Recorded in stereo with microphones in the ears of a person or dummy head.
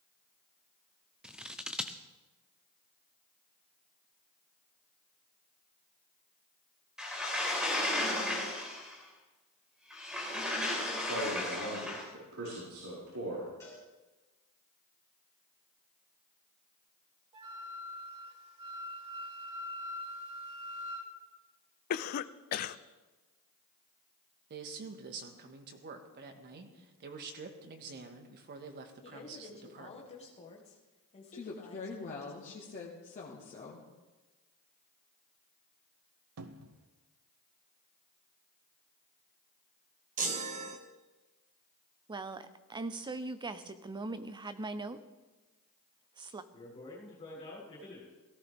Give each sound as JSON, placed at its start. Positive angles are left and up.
{"t": 1.2, "sound": "scissors", "side_deg": 0, "distance_m": 0.6}
{"t": 7.0, "sound": "a sliding door", "side_deg": 0, "distance_m": 3.5}
{"t": 11.1, "sound": "a man speaking", "side_deg": -80, "distance_m": 4.5}
{"t": 13.6, "sound": "a cowbell", "side_deg": 20, "distance_m": 4.0}
{"t": 17.3, "sound": "a flute", "side_deg": -30, "distance_m": 1.7}
{"t": 21.9, "sound": "a cough", "side_deg": 50, "distance_m": 0.5}
{"t": 24.5, "sound": "a man speaking", "side_deg": -55, "distance_m": 1.5}
{"t": 29.0, "sound": "a woman speaking", "side_deg": 40, "distance_m": 1.9}
{"t": 31.3, "sound": "a woman speaking", "side_deg": 40, "distance_m": 1.7}
{"t": 36.4, "sound": "a cupboard door", "side_deg": -75, "distance_m": 0.9}
{"t": 40.2, "sound": "a chime", "side_deg": -35, "distance_m": 1.0}
{"t": 42.1, "sound": "a woman speaking", "side_deg": -20, "distance_m": 0.6}
{"t": 46.5, "sound": "a man speaking", "side_deg": 35, "distance_m": 7.5}